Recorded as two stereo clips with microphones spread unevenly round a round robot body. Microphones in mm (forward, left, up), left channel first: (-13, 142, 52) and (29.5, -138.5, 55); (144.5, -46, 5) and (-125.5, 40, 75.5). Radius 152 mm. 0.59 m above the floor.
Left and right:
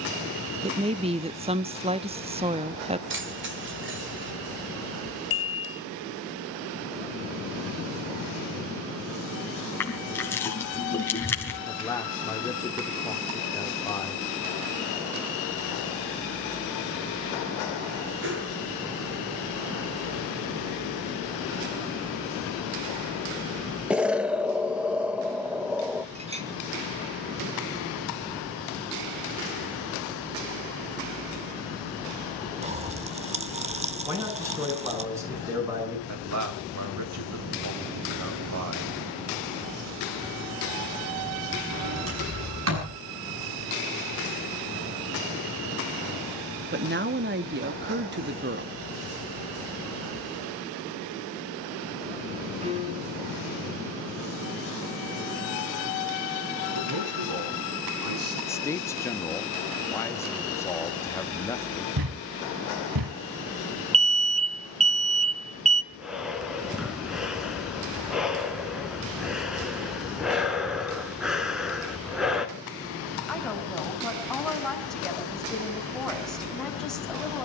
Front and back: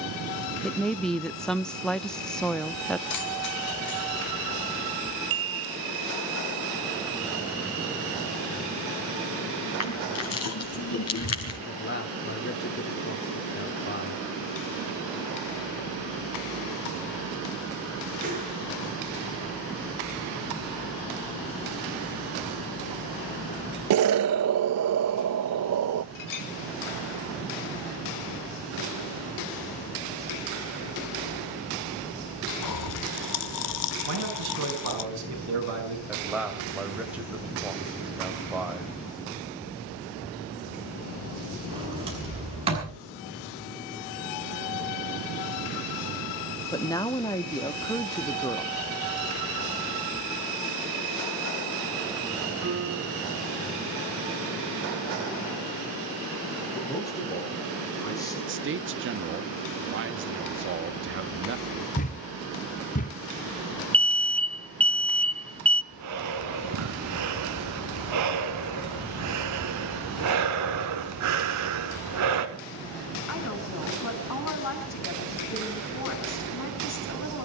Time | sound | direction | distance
0.6 | a woman speaking | 55° right | 0.6 m
3.1 | keys jangling | 30° right | 1.8 m
5.3 | a chime | 150° left | 3 m
9.8 | crushing | 15° left | 3.5 m
11.7 | a man speaking | 20° left | 1.7 m
18.2 | a whoosh | 135° right | 6.5 m
23.9 | an explosion | 170° right | 0.5 m
26.1 | a clink | 10° right | 2 m
32.6 | a pop | 15° right | 0.9 m
34.0 | a man speaking | 160° right | 7 m
36.1 | a man speaking | 110° right | 3 m
41.7 | a sliding door | 125° right | 6.5 m
46.7 | a woman speaking | 65° right | 1.1 m
52.6 | a piano | 150° right | 2.5 m
56.8 | a man speaking | 95° right | 6.5 m
58.5 | a man speaking | 165° left | 1.2 m
62.0 | a thud | 90° right | 0.8 m
63.9 | an alarm | 55° right | 0.5 m
65.9 | breathing | 170° right | 1.5 m
73.3 | a woman speaking | 10° left | 5 m